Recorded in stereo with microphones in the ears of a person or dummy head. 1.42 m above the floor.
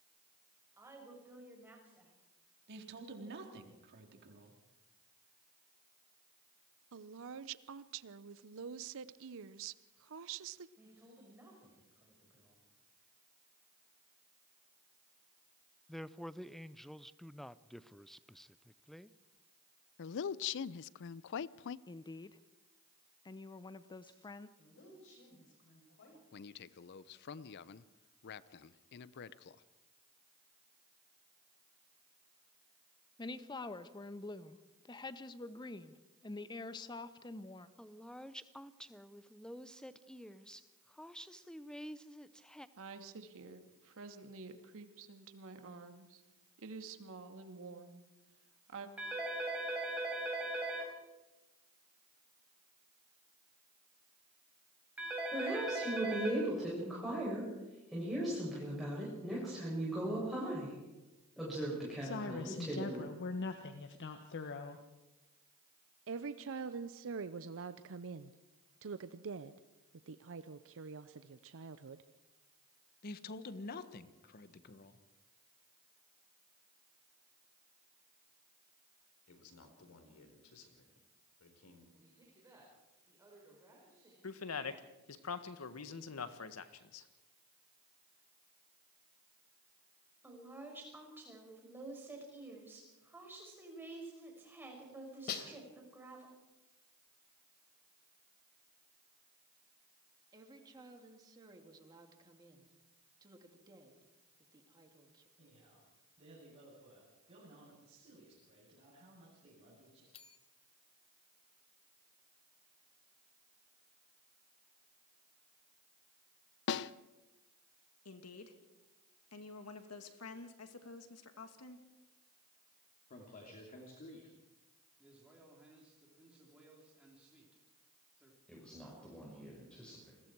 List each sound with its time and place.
0.8 s a woman speaking: 15° right (ahead or behind), 6 m; by 2.1 s 10° right (ahead or behind), 7 m
2.7 s a man speaking: 60° right (ahead or behind), 4 m
6.9 s a woman speaking: 75° right (ahead or behind), 1.0 m
10.8 s a man speaking: 10° right (ahead or behind), 5.5 m
15.9 s a man speaking: 5° left (ahead or behind), 0.5 m
20.0 s a woman speaking: 65° left (ahead or behind), 0.6 m
21.9 s a woman speaking: 25° left (ahead or behind), 0.6 m
24.6 s a woman speaking: 60° left (ahead or behind), 7.5 m
26.3 s a man speaking: 55° left (ahead or behind), 0.8 m
33.2 s a woman speaking: 20° left (ahead or behind), 1.2 m
37.8 s a woman speaking: 5° left (ahead or behind), 0.8 m
42.8 s a woman speaking: 75° right (ahead or behind), 2.5 m
49.0 s a phone ringing: 10° right (ahead or behind), 5.5 m
55.3 s a woman speaking: 5° right (ahead or behind), 7.5 m
62.0 s a woman speaking: 60° left (ahead or behind), 1.3 m
66.1 s a woman speaking: 65° right (ahead or behind), 0.8 m
73.0 s a man speaking: 50° left (ahead or behind), 1.4 m
79.3 s a man speaking: 85° left, 4.5 m
81.9 s a woman speaking: 20° right (ahead or behind), 5.5 m
84.2 s a man speaking: 75° left (ahead or behind), 1.6 m
90.2 s a woman speaking: 10° right (ahead or behind), 6 m
95.3 s a snare drum: 50° left (ahead or behind), 3 m
100.3 s a woman speaking: 25° right (ahead or behind), 3 m
105.4 s a man speaking: 30° right (ahead or behind), 9 m
110.1 s a bell: 30° left (ahead or behind), 1.2 m
116.7 s a snare drum: 60° left (ahead or behind), 0.7 m
118.0 s a woman speaking: 80° left, 2.5 m
123.1 s a man speaking: 40° left (ahead or behind), 3 m
125.0 s a man speaking: 5° right (ahead or behind), 4 m
128.5 s a man speaking: 5° left (ahead or behind), 5.5 m